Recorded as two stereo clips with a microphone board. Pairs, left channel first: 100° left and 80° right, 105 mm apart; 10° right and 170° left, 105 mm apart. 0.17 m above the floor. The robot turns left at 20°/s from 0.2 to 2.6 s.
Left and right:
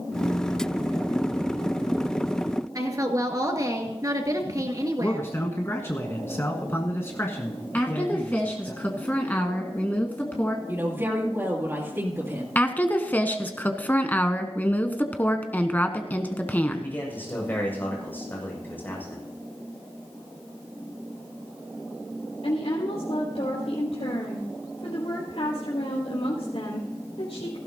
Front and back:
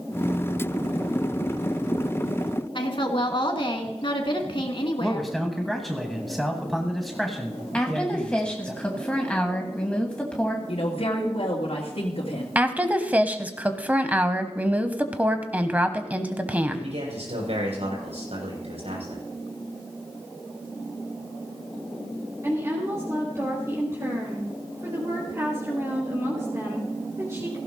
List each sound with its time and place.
2.8 s a woman speaking: 30° right, 2 m
5.0 s a man speaking: 75° left, 1.4 m
7.7 s a woman speaking: 50° left, 1.5 m
10.7 s a woman speaking: 15° right, 3.5 m
12.6 s a woman speaking: 130° left, 1.0 m
16.7 s a man speaking: 170° left, 7 m
22.4 s a woman speaking: 110° left, 4 m